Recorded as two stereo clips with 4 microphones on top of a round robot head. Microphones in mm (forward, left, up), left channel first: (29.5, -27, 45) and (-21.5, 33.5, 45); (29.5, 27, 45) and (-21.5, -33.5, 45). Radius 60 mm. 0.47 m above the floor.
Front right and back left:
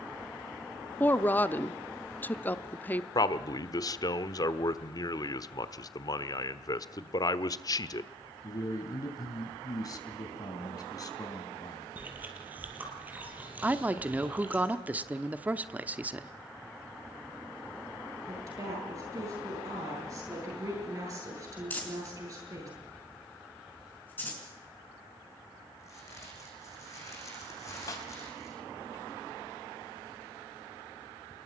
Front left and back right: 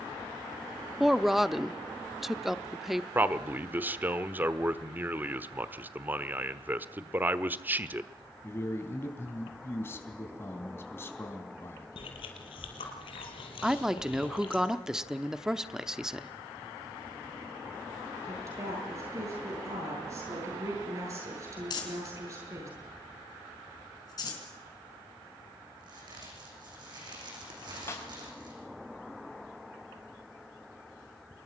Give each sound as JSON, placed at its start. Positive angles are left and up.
{"t": 1.0, "sound": "a woman speaking", "azimuth_deg": -50, "distance_m": 0.7}
{"t": 3.1, "sound": "a man speaking", "azimuth_deg": -70, "distance_m": 1.1}
{"t": 8.4, "sound": "a man speaking", "azimuth_deg": -10, "distance_m": 3.5}
{"t": 12.0, "sound": "chewing", "azimuth_deg": 60, "distance_m": 3.5}
{"t": 13.6, "sound": "a woman speaking", "azimuth_deg": 160, "distance_m": 1.0}
{"t": 18.3, "sound": "a woman speaking", "azimuth_deg": 180, "distance_m": 9.5}
{"t": 21.7, "sound": "crumpling", "azimuth_deg": 15, "distance_m": 5.5}
{"t": 25.8, "sound": "a crack", "azimuth_deg": -105, "distance_m": 7.0}
{"t": 27.9, "sound": "a snare drum", "azimuth_deg": -5, "distance_m": 3.5}